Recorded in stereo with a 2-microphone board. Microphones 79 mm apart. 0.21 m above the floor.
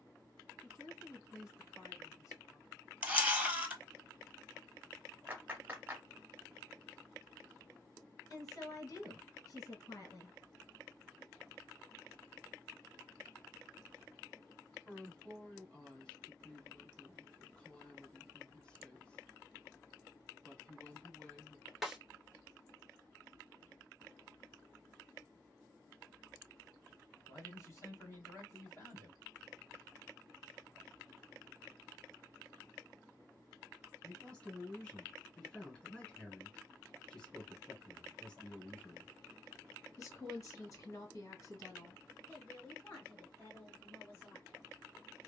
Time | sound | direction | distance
0.6 | a woman speaking | 40° left (ahead or behind) | 1.2 m
3.0 | a camera shutter | 20° right (ahead or behind) | 0.8 m
5.3 | a clap | 20° right (ahead or behind) | 1.0 m
8.3 | a woman speaking | 50° left (ahead or behind) | 1.9 m
14.8 | a woman speaking | 10° left (ahead or behind) | 1.2 m
21.8 | a snare drum | centre (ahead or behind) | 1.0 m
27.3 | a man speaking | 35° left (ahead or behind) | 2.0 m
34.0 | a man speaking | 10° left (ahead or behind) | 1.7 m
40.0 | a woman speaking | 45° left (ahead or behind) | 1.9 m
42.3 | a woman speaking | 25° left (ahead or behind) | 2 m